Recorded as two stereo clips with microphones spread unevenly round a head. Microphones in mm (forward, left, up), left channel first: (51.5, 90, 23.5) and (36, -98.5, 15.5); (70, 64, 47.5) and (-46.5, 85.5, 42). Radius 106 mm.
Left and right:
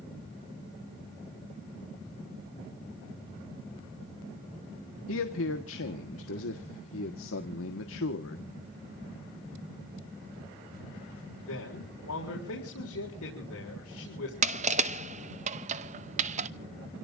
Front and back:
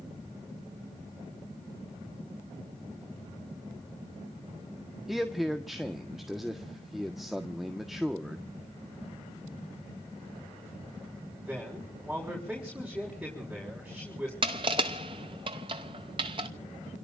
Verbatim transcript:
He appeared changed, as if he had suddenly matured. Then, while her face was yet hidden there, she whispered,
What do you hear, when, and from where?
5.1 s a man speaking: 80° left, 1.5 m
11.4 s a man speaking: 85° left, 6 m
14.4 s crushing: 140° right, 0.6 m